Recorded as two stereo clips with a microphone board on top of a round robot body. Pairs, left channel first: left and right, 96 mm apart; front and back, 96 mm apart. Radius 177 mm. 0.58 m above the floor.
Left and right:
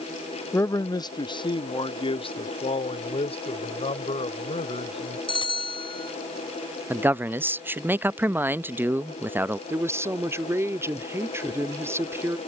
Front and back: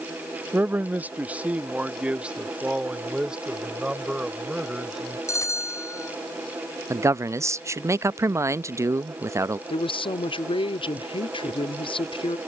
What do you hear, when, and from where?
0.5 s a man speaking: 125° left; by 5.2 s 100° left
5.3 s a bell: 60° left
6.9 s a man speaking: 145° right
9.7 s a woman speaking: 25° right